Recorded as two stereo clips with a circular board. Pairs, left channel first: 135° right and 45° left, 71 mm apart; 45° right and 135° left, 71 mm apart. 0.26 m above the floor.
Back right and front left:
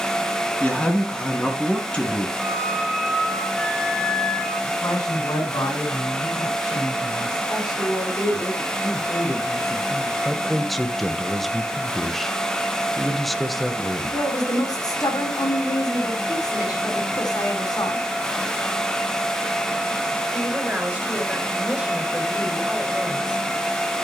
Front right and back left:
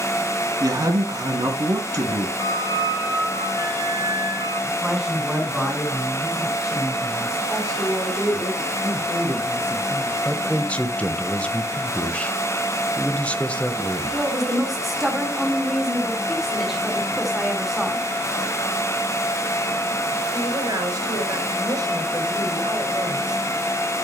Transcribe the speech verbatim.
You hadn't enough work to do. Life went by That point so gentle as we could wish. We will discuss that later. Well, it was the most stubborn, unreasonable incident of a puss I ever saw. Even I was here about permission for you all at once.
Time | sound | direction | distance
0.6 | a man speaking | 150° left | 2.5 m
2.4 | a flute | 145° left | 4 m
4.6 | a man speaking | 140° right | 3 m
7.5 | a woman speaking | 150° right | 5 m
8.8 | a woman speaking | 175° right | 4 m
10.2 | a man speaking | 50° right | 1.1 m
14.0 | a woman speaking | 140° right | 3.5 m
20.3 | a woman speaking | 120° left | 4.5 m